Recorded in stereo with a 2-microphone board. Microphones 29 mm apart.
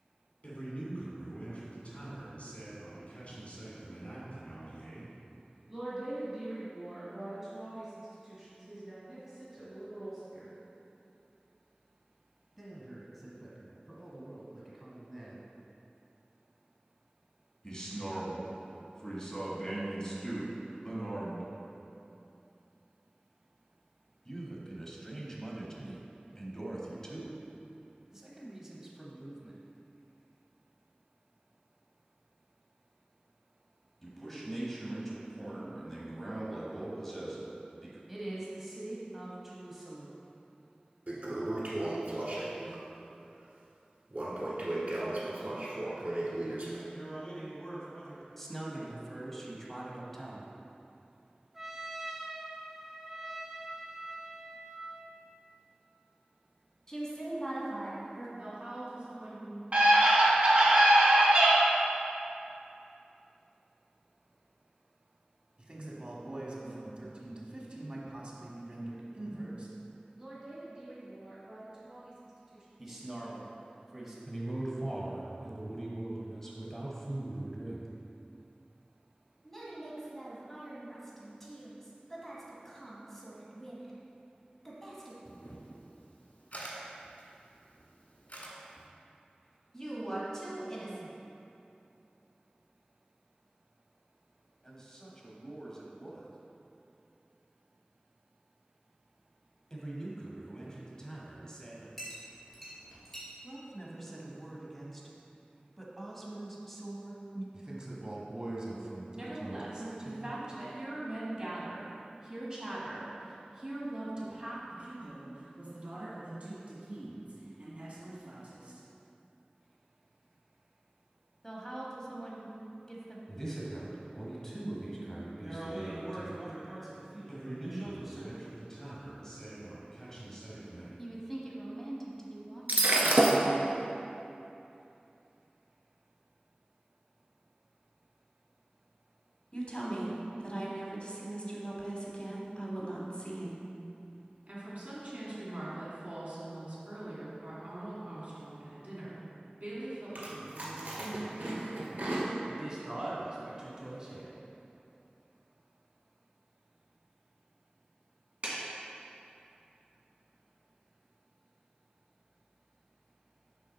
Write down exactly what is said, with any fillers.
Every newcomer who entered the tower said on catching sight of Menachem Lord David D. Reborn brought into all these institutions his magnificent and liberal spirit. Andrew, said Becker, for all the world like a common man. He snarled, for he saw Banyan stoop, unarmed. You have been a strange mother to me, and Dorothy too. The second reason is for movement. You push nature into a corner and then growl like all possessed. It is the city of Jerusalem. The Gerber Tuan flushing. one point two eight gallons per flush, four point eight liters. You're omitting word for other. Snug in her furs, she trotted uptown. She was sitting by the fire. Her bell howl was going. He thinks that while boys from thirteen to fifteen might possibly be rendered inverts. Lord David D. Reborn brought into all these institutions. He snarled, freezing. And he rode far in the woody wilderness without food or drink. Mary makes it out of iron rust and tears, but that's the common sort of women. The best of them. You are too innocent. And such a roar as it was. Every newcomer who entered the town said, Ralph never said a word against it, but Osmond's silver. He thinks that while boys are from. Nevertheless, the fact that here men gather, here chatter, here love to pack. Hugo was the daughter of the Duke de Keynes, an excellent flautist. They'll howl to someone who gets them. In this account, only two of each kind would be there are only words from other parts of the field. Every initial was entered the town and said, or catching sight of them. You would think it romantic to be walking. You tell me that I am never to see Mister Lopez again, I will not see him. And from some chance remark let fall some months earlier by Arnold Armstrong at a dinner, Bailey felt at least thought it was Richard Joyce here.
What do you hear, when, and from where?
0.4 s a man speaking: 45° left (ahead or behind), 2 m
5.7 s a woman speaking: 15° right (ahead or behind), 1.7 m
12.6 s a man speaking: centre (ahead or behind), 1.1 m
17.6 s a man speaking: 20° left (ahead or behind), 1.5 m
24.2 s a man speaking: 15° left (ahead or behind), 0.9 m
28.1 s a man speaking: 15° right (ahead or behind), 0.9 m
34.0 s a man speaking: 5° left (ahead or behind), 1.7 m
38.1 s a woman speaking: 10° right (ahead or behind), 1.0 m
41.1 s a toilet flushing: 60° right (ahead or behind), 1.4 m
46.9 s a man speaking: 30° left (ahead or behind), 1.3 m
48.4 s a man speaking: 5° left (ahead or behind), 1.0 m
51.5 s a trumpet: 10° right (ahead or behind), 0.5 m
56.9 s a woman speaking: 20° left (ahead or behind), 1.5 m
58.4 s a woman speaking: 45° right (ahead or behind), 2 m
59.7 s a scream: 50° right (ahead or behind), 2 m
65.6 s a man speaking: 40° right (ahead or behind), 1.2 m
70.2 s a woman speaking: 25° right (ahead or behind), 2.0 m
72.8 s a man speaking: 15° right (ahead or behind), 1.5 m
74.3 s a man speaking: 10° left (ahead or behind), 1.0 m
79.4 s a woman speaking: 5° left (ahead or behind), 1.6 m
85.2 s a camera shutter: 55° left (ahead or behind), 1.1 m
89.7 s a woman speaking: 20° left (ahead or behind), 1.4 m
94.6 s a man speaking: 20° left (ahead or behind), 1.0 m
99.7 s a man speaking: 25° left (ahead or behind), 1.0 m
102.0 s a clink: 5° left (ahead or behind), 2.5 m
103.4 s a woman speaking: 5° left (ahead or behind), 1.1 m
107.5 s a man speaking: 25° right (ahead or behind), 1.3 m
109.2 s a woman speaking: 30° right (ahead or behind), 1.5 m
114.7 s a man speaking: 50° right (ahead or behind), 1.5 m
121.4 s a woman speaking: 15° left (ahead or behind), 1.0 m
123.3 s a man speaking: 15° left (ahead or behind), 1.5 m
125.4 s a man speaking: 10° right (ahead or behind), 1.6 m
127.3 s a man speaking: 20° left (ahead or behind), 1.6 m
131.0 s a woman speaking: 10° left (ahead or behind), 1.1 m
132.7 s breaking glass: 70° right (ahead or behind), 0.8 m
139.5 s a woman speaking: 35° left (ahead or behind), 1.1 m
144.5 s a woman speaking: 60° right (ahead or behind), 2 m
150.2 s chewing: 70° right (ahead or behind), 1.5 m
152.5 s a man speaking: 30° right (ahead or behind), 1.9 m
158.4 s a clap: 45° right (ahead or behind), 1.7 m